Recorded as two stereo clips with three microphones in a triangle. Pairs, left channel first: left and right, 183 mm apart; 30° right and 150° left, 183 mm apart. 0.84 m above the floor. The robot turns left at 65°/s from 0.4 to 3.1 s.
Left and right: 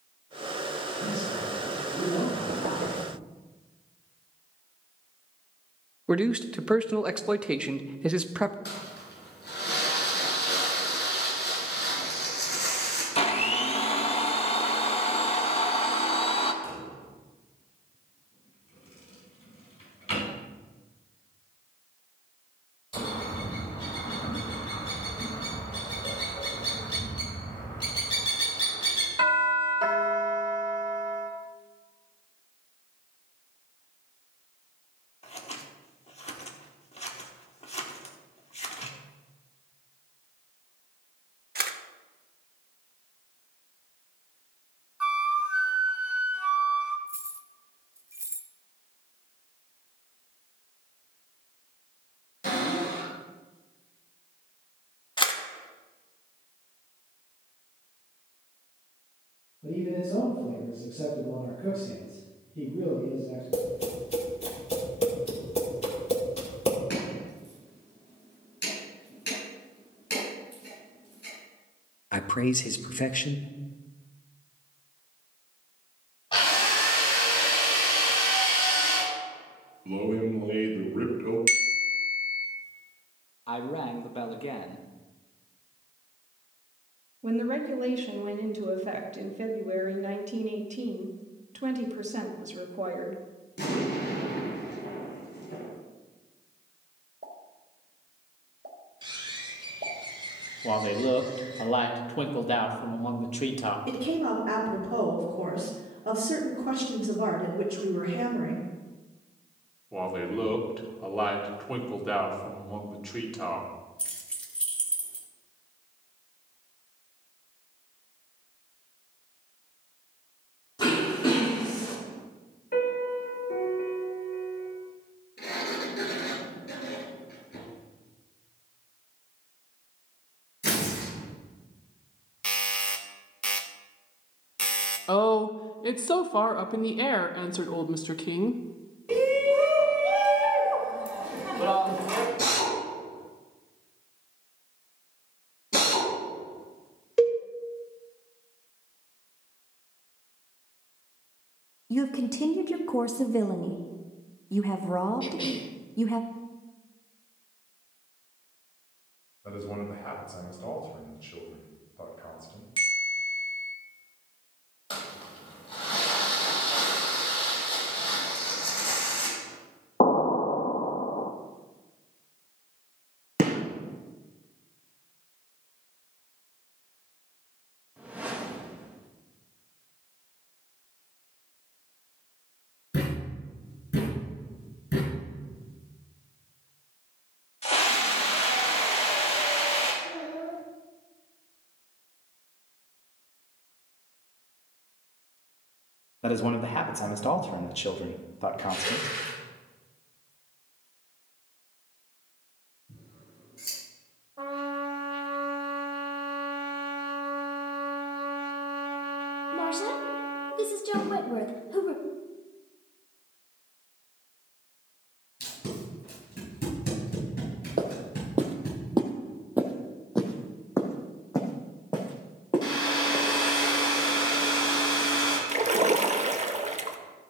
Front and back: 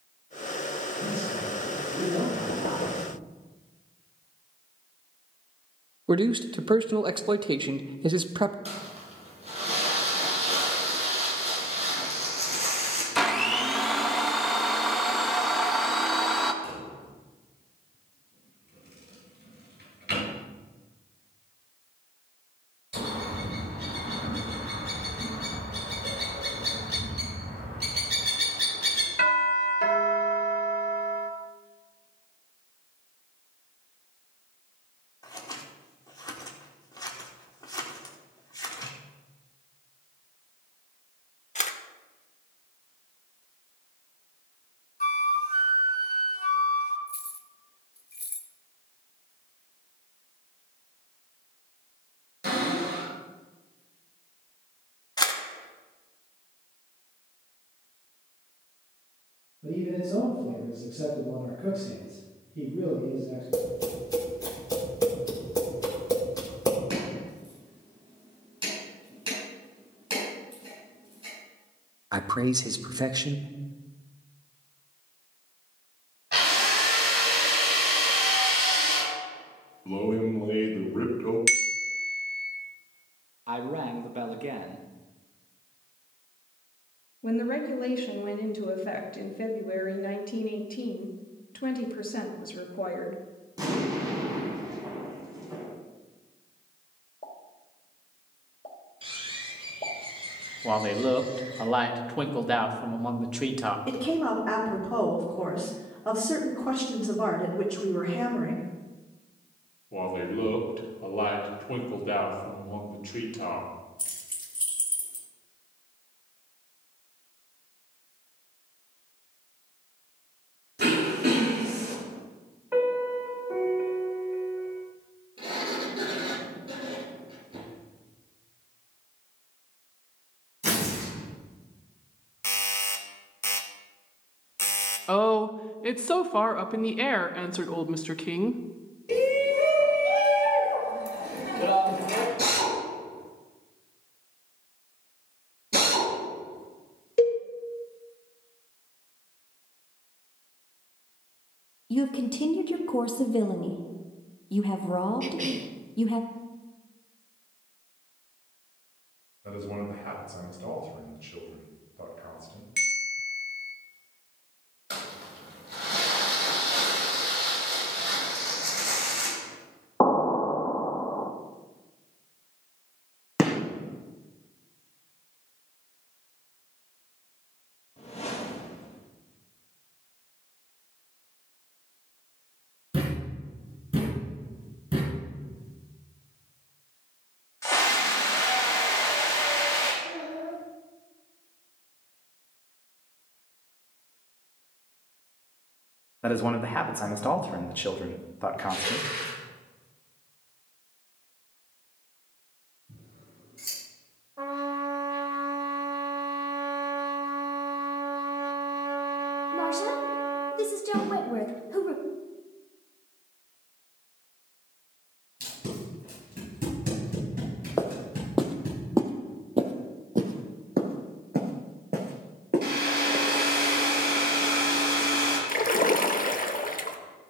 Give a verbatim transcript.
Reduced to personal exploitation is his prep... But even its own flavor is acceptable in our cook's hands. He really is excellent. I praise his perfection. Below him lay the ripped oak. I rang the bell again. When the regulation went into effect in February nineteen eighteen, twenty percent was required. While they looked, a light twinkled out from among the treetops. It came up apropos, of course, of certain questions of art at which we were hammering. While they looked, a light twinkled out from among the treetops. Oh, it's so far up in the air, answered old Mister King. But, um... You have continued your course of villainy. You have robbed, you have... That is one of the hats I must alter in the children, thought Constant. That is one of the habits I must alter in the children, thought Constant. Marcia, this is Joan Wentworth, who... Re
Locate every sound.
0.9 s a man speaking: 120° right, 5.5 m; by 3.0 s 105° left, 5.5 m
2.5 s knocking: 45° right, 1.5 m; by 3.1 s 85° right, 1.5 m
6.1 s a man speaking: 170° right, 0.5 m
8.7 s crumpling: 100° left, 4 m
13.2 s a blender: 60° left, 1.0 m
16.6 s a drawer: 145° left, 4 m
22.9 s a bird: 150° left, 4.5 m
29.2 s a doorbell: 30° right, 2 m
35.2 s scissors: 35° left, 1.2 m
41.5 s a camera shutter: 75° right, 0.8 m
45.0 s a flute: 10° right, 1.1 m
47.1 s keys jangling: 15° right, 0.8 m
52.4 s a cupboard door: 130° left, 5 m
55.2 s a camera shutter: 30° left, 1.1 m
59.6 s a man speaking: 145° left, 5.5 m
63.5 s tapping: 40° left, 2.5 m
66.9 s chopping: 90° left, 6 m
72.1 s a man speaking: 90° left, 0.6 m
76.3 s a drill: 145° left, 5 m
79.8 s a man speaking: 100° right, 1.8 m
81.5 s a bell: 115° right, 1.8 m
83.5 s a man speaking: 130° left, 0.7 m
87.2 s a woman speaking: 50° right, 1.4 m
93.6 s an explosion: 80° left, 2.5 m
97.2 s a pop: 80° right, 1.6 m
99.0 s a bird: 150° right, 2.5 m
100.6 s a man speaking: 65° left, 1.2 m
103.9 s a woman speaking: 115° right, 1.8 m
109.9 s a man speaking: straight ahead, 2.5 m
114.0 s keys jangling: 5° left, 1.5 m
120.8 s throat clearing: 155° left, 2 m
122.7 s a piano: 75° left, 2.5 m
125.4 s a sliding door: 90° left, 2.5 m
130.6 s tearing paper: 105° left, 4.5 m
132.4 s a doorbell: 15° left, 0.7 m
135.1 s a woman speaking: 50° left, 0.6 m
139.1 s a shout: 10° right, 3 m
142.4 s a drill: 125° left, 6 m
147.2 s a cowbell: straight ahead, 1.6 m
151.9 s a woman speaking: 20° left, 0.9 m
155.2 s a cough: 140° left, 0.9 m
159.4 s a man speaking: 150° left, 4.5 m
162.8 s a bell: 150° left, 3.5 m
164.9 s crumpling: 145° left, 3.5 m
170.0 s an explosion: 40° left, 0.6 m
173.4 s a gunshot: 125° right, 1.7 m
178.0 s a whoosh: 15° right, 1.2 m
182.9 s a thud: 95° left, 3.5 m
187.6 s a scream: 40° left, 1.3 m
190.0 s a child speaking: 140° left, 1.7 m
196.2 s a man speaking: 45° left, 1.1 m
198.6 s crushing: 125° left, 4 m
202.9 s scissors: 120° left, 6 m
204.4 s a trumpet: 145° right, 0.9 m
209.5 s a woman speaking: 35° left, 1.1 m
210.9 s a snare drum: 110° left, 3.5 m
215.4 s tape being pulled: 115° left, 5 m
217.8 s footsteps: 105° right, 1.5 m; by 223.2 s 145° left, 3 m
222.6 s a hair dryer: 155° left, 3 m
225.5 s a splash: 50° right, 0.7 m